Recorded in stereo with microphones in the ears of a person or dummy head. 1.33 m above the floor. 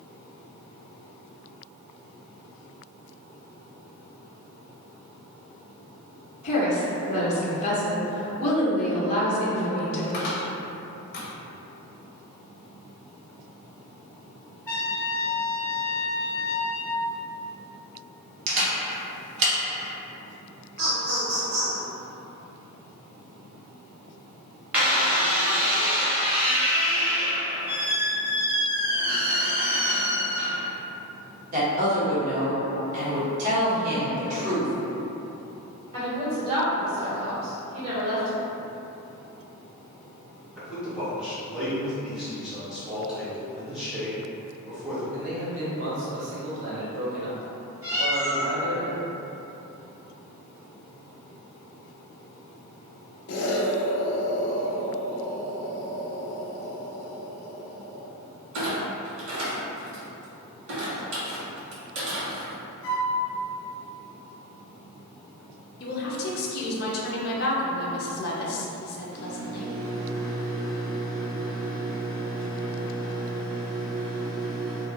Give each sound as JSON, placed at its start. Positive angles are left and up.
{"t": 6.4, "sound": "a woman speaking", "side_deg": 35, "distance_m": 1.1}
{"t": 10.1, "sound": "a cupboard door", "side_deg": 50, "distance_m": 0.7}
{"t": 14.7, "sound": "a trumpet", "side_deg": 15, "distance_m": 0.5}
{"t": 18.5, "sound": "a camera shutter", "side_deg": -45, "distance_m": 1.1}
{"t": 20.8, "sound": "laughter", "side_deg": -60, "distance_m": 0.9}
{"t": 24.7, "sound": "a squeak", "side_deg": -10, "distance_m": 0.7}
{"t": 31.5, "sound": "a woman speaking", "side_deg": -50, "distance_m": 1.5}
{"t": 35.9, "sound": "a woman speaking", "side_deg": -40, "distance_m": 1.5}
{"t": 40.6, "sound": "a man speaking", "side_deg": -5, "distance_m": 1.4}
{"t": 45.1, "sound": "a man speaking", "side_deg": -50, "distance_m": 1.6}
{"t": 47.8, "sound": "a cat meowing", "side_deg": -20, "distance_m": 1.4}
{"t": 53.3, "sound": "an explosion", "side_deg": 60, "distance_m": 0.7}
{"t": 58.5, "sound": "a clunk", "side_deg": -70, "distance_m": 1.5}
{"t": 62.8, "sound": "a flute", "side_deg": 60, "distance_m": 0.8}
{"t": 65.8, "sound": "a woman speaking", "side_deg": 50, "distance_m": 0.7}
{"t": 69.1, "sound": "a microwave", "side_deg": -50, "distance_m": 0.7}